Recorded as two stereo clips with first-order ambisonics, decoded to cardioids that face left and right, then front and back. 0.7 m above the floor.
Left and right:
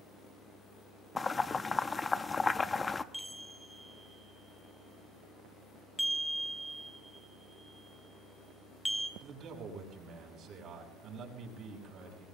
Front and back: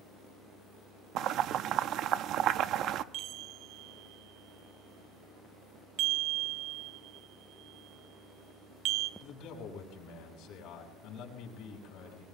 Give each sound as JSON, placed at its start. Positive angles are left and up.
{"t": 1.2, "sound": "boiling", "azimuth_deg": 160, "distance_m": 0.6}
{"t": 3.1, "sound": "a chime", "azimuth_deg": 180, "distance_m": 1.2}
{"t": 9.2, "sound": "a man speaking", "azimuth_deg": -40, "distance_m": 6.0}